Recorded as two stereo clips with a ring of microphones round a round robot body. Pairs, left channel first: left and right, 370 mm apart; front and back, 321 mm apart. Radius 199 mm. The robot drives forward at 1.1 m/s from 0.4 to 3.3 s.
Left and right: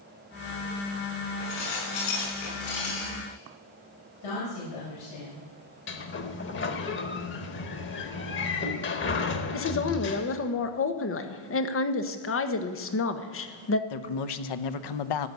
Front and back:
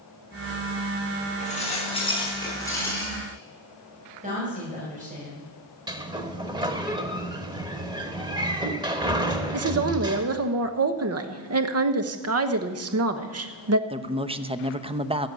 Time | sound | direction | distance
1.4 | dishes clattering | 70° left | 7 m
4.2 | a woman speaking | 115° left | 6 m
5.9 | a sliding door | 115° left | 0.7 m
9.5 | a woman speaking | 140° left | 1.3 m
13.9 | a man speaking | 105° left | 0.9 m